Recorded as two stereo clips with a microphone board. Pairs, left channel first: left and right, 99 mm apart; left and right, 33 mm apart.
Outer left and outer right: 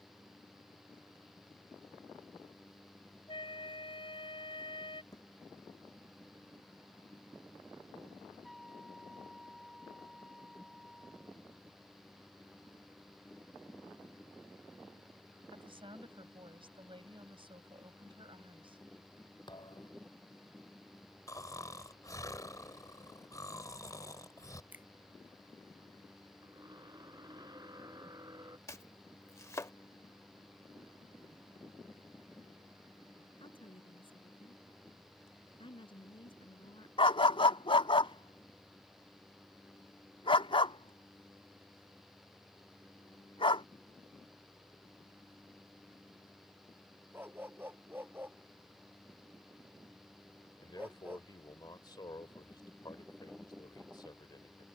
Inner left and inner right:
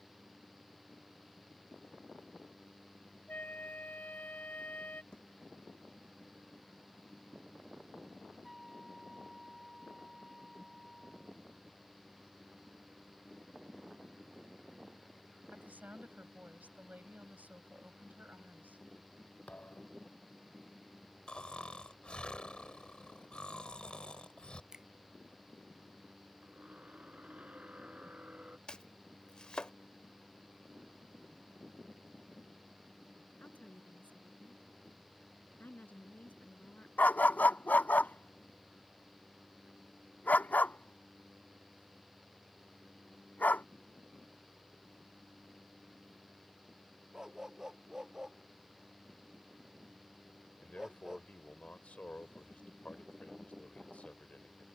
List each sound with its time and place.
3.3 s a flute: 70° left (ahead or behind)
5.1 s a thud: 40° left (ahead or behind)
8.4 s a flute: centre (ahead or behind)
15.5 s a woman speaking: 70° right (ahead or behind)
19.5 s a thud: 55° left (ahead or behind)
21.3 s snoring: 35° left (ahead or behind)
24.7 s a finger snap: 20° right (ahead or behind)
26.4 s a squeak: 45° right (ahead or behind)
28.7 s chopping: 30° left (ahead or behind)
33.4 s a woman speaking: 65° left (ahead or behind)
37.0 s a dog barking: 75° left (ahead or behind)
47.1 s a dog barking: 25° right (ahead or behind)
50.6 s a man speaking: 50° left (ahead or behind)